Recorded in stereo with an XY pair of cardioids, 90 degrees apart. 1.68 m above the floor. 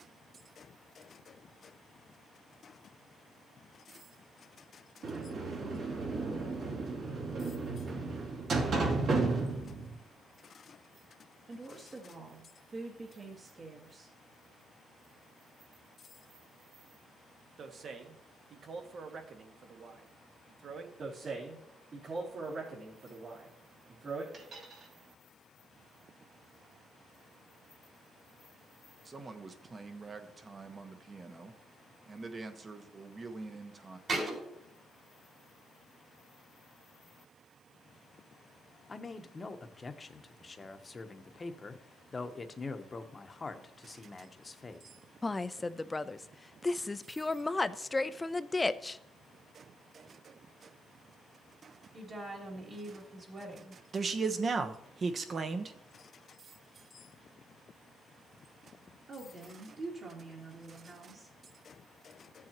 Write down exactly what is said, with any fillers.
And worst of all, food became scarce. So saying, he called for a reckoning for the wine. Throwing, so saying, he called for a reckoning for the wine. Throwing. Someone was playing ragtime on the piano, and the dancers were wheeling in time. I made no objection to the sheriff serving the paper, though it nearly broke my heart to see Madge's face. Why, said the brothers, this is pure mud, straight from the ditch. He died on the eve of his wedding. There she is now, he exclaimed. Oh, Ben, do draw me another little house.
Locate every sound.
5.0 s a sliding door: 65° right, 3 m
11.5 s a woman speaking: 40° right, 1.6 m
17.6 s a man speaking: 60° right, 1.6 m
21.0 s a man speaking: 55° right, 3 m
24.3 s a dropped coin: 60° right, 4 m
29.1 s a man speaking: 35° right, 1.3 m
34.1 s a thud: 55° right, 4.5 m
38.9 s a man speaking: 30° left, 1.0 m
45.2 s a woman speaking: 20° left, 0.6 m
51.9 s a woman speaking: 40° right, 3 m
53.9 s a man speaking: 45° right, 1.1 m
59.1 s a woman speaking: 50° right, 3 m